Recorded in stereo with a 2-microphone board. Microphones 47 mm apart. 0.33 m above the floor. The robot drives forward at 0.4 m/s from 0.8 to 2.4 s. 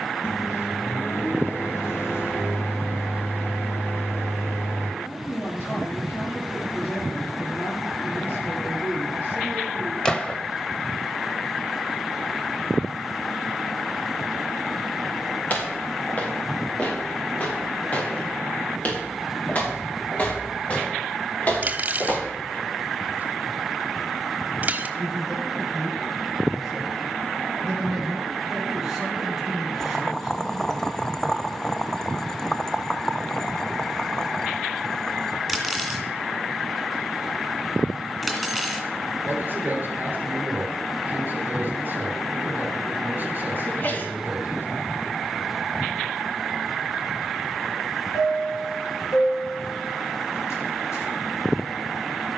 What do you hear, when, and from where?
0.2 s a microwave: 65° left (ahead or behind), 2.5 m; by 4.9 s 60° left (ahead or behind), 2.5 m
5.0 s a woman speaking: 55° left (ahead or behind), 8 m
10.1 s a gunshot: 15° left (ahead or behind), 1.1 m
15.5 s footsteps: 35° left (ahead or behind), 4.5 m
21.6 s cutlery clinking: 35° right (ahead or behind), 1.1 m
25.0 s a man speaking: 5° right (ahead or behind), 3.5 m
29.8 s boiling: 10° left (ahead or behind), 0.7 m
35.5 s cutlery clinking: centre (ahead or behind), 2 m
39.2 s a man speaking: 45° right (ahead or behind), 2.5 m
43.7 s a sneeze: 40° left (ahead or behind), 2.5 m
48.1 s a chime: 80° left, 8.5 m